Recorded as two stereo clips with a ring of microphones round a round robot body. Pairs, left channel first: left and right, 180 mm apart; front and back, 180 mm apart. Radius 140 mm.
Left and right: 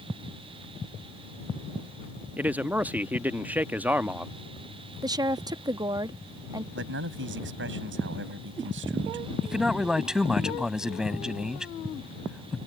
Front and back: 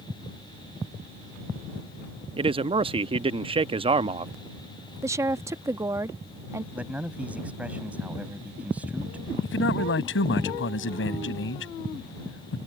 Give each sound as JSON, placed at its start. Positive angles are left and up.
{"t": 2.4, "sound": "a man speaking", "azimuth_deg": -165}
{"t": 5.0, "sound": "a woman speaking", "azimuth_deg": -125}
{"t": 6.7, "sound": "a man speaking", "azimuth_deg": -95}
{"t": 9.4, "sound": "a man speaking", "azimuth_deg": -5}